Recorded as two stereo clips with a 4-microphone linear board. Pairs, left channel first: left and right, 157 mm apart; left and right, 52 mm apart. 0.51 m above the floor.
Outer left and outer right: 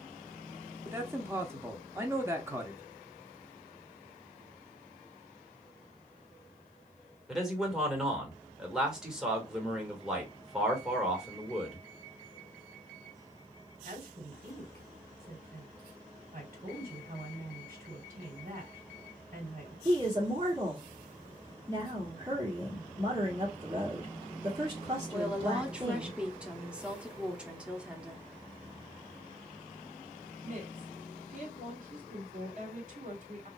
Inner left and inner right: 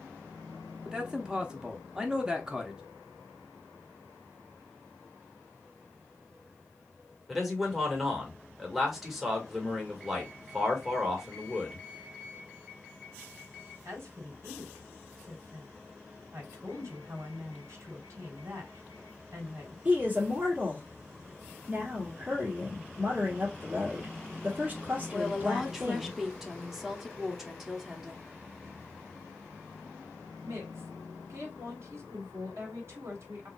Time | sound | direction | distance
0.8 | a man speaking | 15° right (ahead or behind) | 0.9 m
7.3 | a man speaking | 5° right (ahead or behind) | 1.8 m
13.8 | a woman speaking | 65° right (ahead or behind) | 2 m
19.9 | a woman speaking | 25° right (ahead or behind) | 1.6 m
25.1 | a woman speaking | 5° right (ahead or behind) | 0.8 m
30.4 | a woman speaking | 55° right (ahead or behind) | 2 m